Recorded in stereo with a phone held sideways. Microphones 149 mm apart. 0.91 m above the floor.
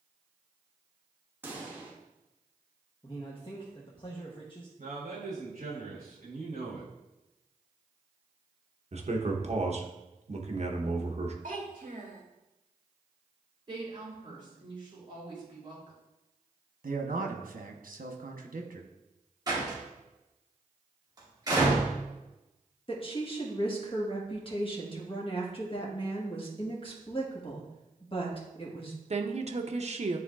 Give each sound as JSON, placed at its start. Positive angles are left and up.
{"t": 1.4, "sound": "a pop", "side_deg": -15, "distance_m": 1.4}
{"t": 3.0, "sound": "a man speaking", "side_deg": 35, "distance_m": 0.9}
{"t": 4.8, "sound": "a man speaking", "side_deg": -60, "distance_m": 3.5}
{"t": 8.9, "sound": "a man speaking", "side_deg": -45, "distance_m": 0.9}
{"t": 11.4, "sound": "a child speaking", "side_deg": -65, "distance_m": 2.0}
{"t": 13.7, "sound": "a woman speaking", "side_deg": -35, "distance_m": 3.0}
{"t": 16.8, "sound": "a man speaking", "side_deg": -70, "distance_m": 1.0}
{"t": 19.5, "sound": "a door slam", "side_deg": -25, "distance_m": 1.7}
{"t": 22.9, "sound": "a woman speaking", "side_deg": 40, "distance_m": 1.4}
{"t": 29.1, "sound": "a woman speaking", "side_deg": -50, "distance_m": 0.6}